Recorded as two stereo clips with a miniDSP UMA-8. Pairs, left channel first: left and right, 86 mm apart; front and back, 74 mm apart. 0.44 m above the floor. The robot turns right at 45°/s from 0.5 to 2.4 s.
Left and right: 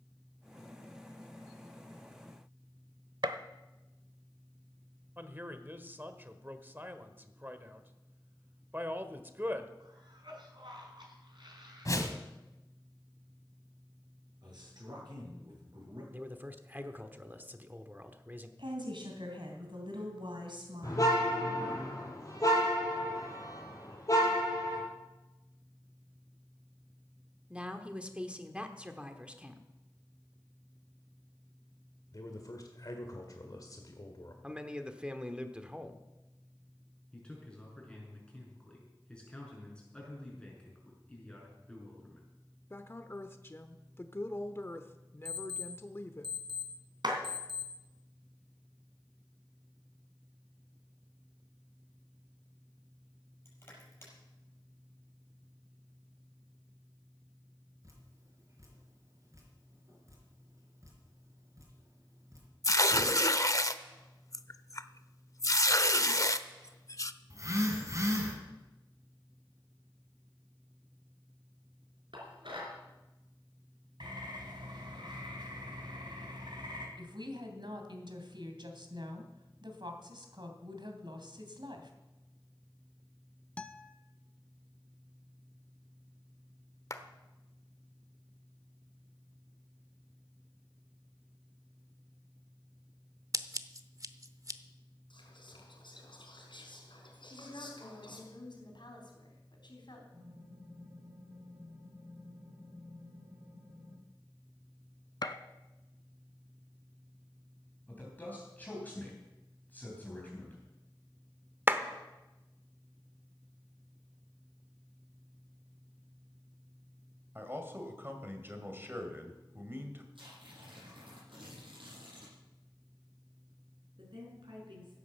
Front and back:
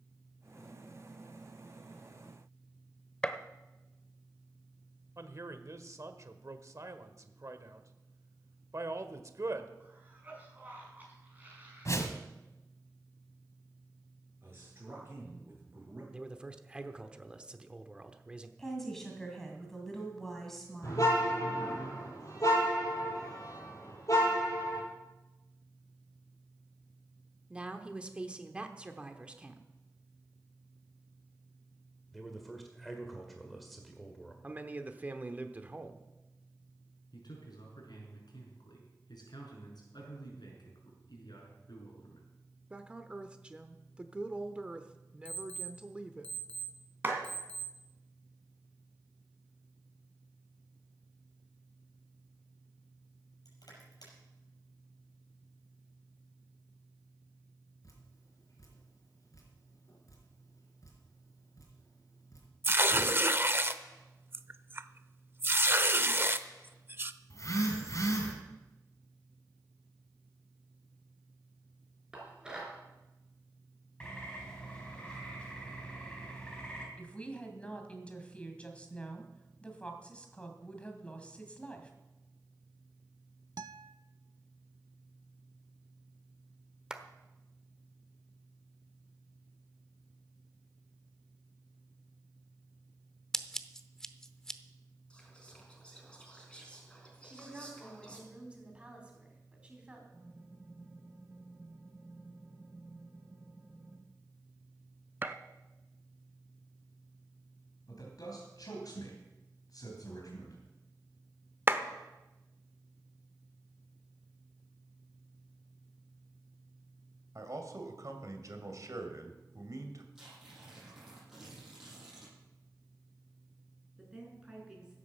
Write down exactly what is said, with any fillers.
On hearing this, Sancho broke silence and cried out, "By all that's good!" Struck in with great... They were the first agriculturalists of the Old World, raising... Pansy shook her head with a little wise smile. Now he was facing that survivor's camp. They were the first agriculturalists of the Old World. How many of the family lived at home? He took his offered hand mechanically, his countenance utterly vacant with idiotic bewilderment. Back on Earth, Jim. The good old Earth, never again to leave it. If we had not interfered just now, the fox's cub would have lost its life. She did not know where the rooms in the palace were, but she felt... But the dust chokes me, said Sir Richmond. I also accompany General Sheridan, who mean to... The thin pipings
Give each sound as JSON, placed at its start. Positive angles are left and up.
{"t": 3.2, "sound": "a gunshot", "azimuth_deg": -75, "distance_m": 0.8}
{"t": 5.2, "sound": "a man speaking", "azimuth_deg": -150, "distance_m": 1.3}
{"t": 9.8, "sound": "a cough", "azimuth_deg": -115, "distance_m": 5.0}
{"t": 11.8, "sound": "a whoosh", "azimuth_deg": 40, "distance_m": 1.7}
{"t": 14.4, "sound": "a man speaking", "azimuth_deg": -125, "distance_m": 7.0}
{"t": 16.1, "sound": "a man speaking", "azimuth_deg": -120, "distance_m": 1.0}
{"t": 18.6, "sound": "a woman speaking", "azimuth_deg": -85, "distance_m": 2.5}
{"t": 20.8, "sound": "a car horn", "azimuth_deg": 40, "distance_m": 5.5}
{"t": 27.5, "sound": "a woman speaking", "azimuth_deg": -140, "distance_m": 1.2}
{"t": 32.1, "sound": "a man speaking", "azimuth_deg": 90, "distance_m": 1.7}
{"t": 34.4, "sound": "a man speaking", "azimuth_deg": -155, "distance_m": 1.0}
{"t": 37.1, "sound": "a man speaking", "azimuth_deg": 10, "distance_m": 5.5}
{"t": 42.7, "sound": "a woman speaking", "azimuth_deg": 120, "distance_m": 0.8}
{"t": 45.2, "sound": "an alarm clock", "azimuth_deg": -70, "distance_m": 1.8}
{"t": 47.0, "sound": "a clap", "azimuth_deg": -120, "distance_m": 3.0}
{"t": 53.5, "sound": "crushing", "azimuth_deg": 30, "distance_m": 6.0}
{"t": 57.8, "sound": "dripping", "azimuth_deg": -40, "distance_m": 4.5}
{"t": 62.6, "sound": "tearing paper", "azimuth_deg": 130, "distance_m": 0.5}
{"t": 67.3, "sound": "a phone buzzing", "azimuth_deg": -40, "distance_m": 3.5}
{"t": 72.1, "sound": "dishes clattering", "azimuth_deg": -100, "distance_m": 4.5}
{"t": 74.0, "sound": "a bird", "azimuth_deg": -75, "distance_m": 3.5}
{"t": 77.0, "sound": "a woman speaking", "azimuth_deg": -75, "distance_m": 2.5}
{"t": 83.6, "sound": "a guitar", "azimuth_deg": 165, "distance_m": 0.6}
{"t": 86.9, "sound": "a clap", "azimuth_deg": 105, "distance_m": 1.1}
{"t": 93.3, "sound": "scissors", "azimuth_deg": -75, "distance_m": 0.7}
{"t": 95.1, "sound": "whispering", "azimuth_deg": 75, "distance_m": 4.0}
{"t": 97.2, "sound": "a woman speaking", "azimuth_deg": 105, "distance_m": 4.0}
{"t": 100.1, "sound": "typing on a keyboard", "azimuth_deg": -100, "distance_m": 7.5}
{"t": 105.2, "sound": "a gunshot", "azimuth_deg": 120, "distance_m": 0.8}
{"t": 107.9, "sound": "a man speaking", "azimuth_deg": 20, "distance_m": 3.5}
{"t": 111.7, "sound": "a clap", "azimuth_deg": -140, "distance_m": 0.9}
{"t": 117.3, "sound": "a man speaking", "azimuth_deg": -150, "distance_m": 2.5}
{"t": 120.2, "sound": "tearing paper", "azimuth_deg": -100, "distance_m": 9.0}
{"t": 124.0, "sound": "a woman speaking", "azimuth_deg": -100, "distance_m": 5.5}